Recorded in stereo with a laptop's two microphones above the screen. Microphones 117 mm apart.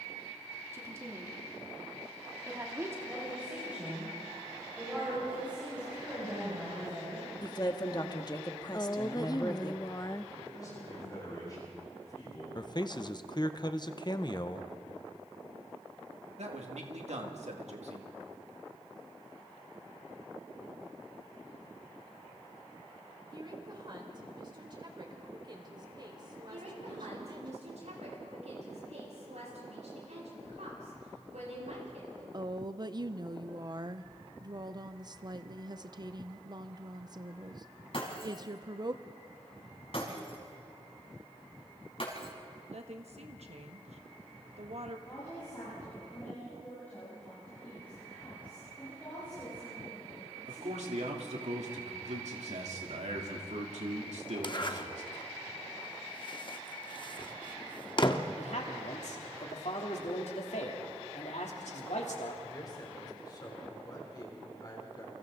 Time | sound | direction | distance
0.7 | a woman speaking | 25° right (ahead or behind) | 2.5 m
3.1 | a woman speaking | 10° right (ahead or behind) | 5.5 m
7.4 | a woman speaking | 35° left (ahead or behind) | 1.8 m
8.7 | a woman speaking | 35° left (ahead or behind) | 0.8 m
10.3 | a man speaking | 30° left (ahead or behind) | 9.5 m
12.6 | a man speaking | 35° left (ahead or behind) | 0.8 m
16.4 | a man speaking | 70° right (ahead or behind) | 2 m
23.3 | a woman speaking | 40° right (ahead or behind) | 5 m
26.5 | a woman speaking | 75° right (ahead or behind) | 9.5 m
32.3 | a woman speaking | 35° right (ahead or behind) | 0.8 m
37.9 | breaking glass | 50° left (ahead or behind) | 4.5 m
42.7 | a woman speaking | 65° right (ahead or behind) | 1.5 m
45.1 | a woman speaking | 15° left (ahead or behind) | 8.5 m
50.5 | a man speaking | 75° right (ahead or behind) | 3 m
54.4 | a zipper | 40° left (ahead or behind) | 0.9 m
58.4 | a man speaking | 80° left | 3 m
62.4 | a man speaking | 35° left (ahead or behind) | 3.5 m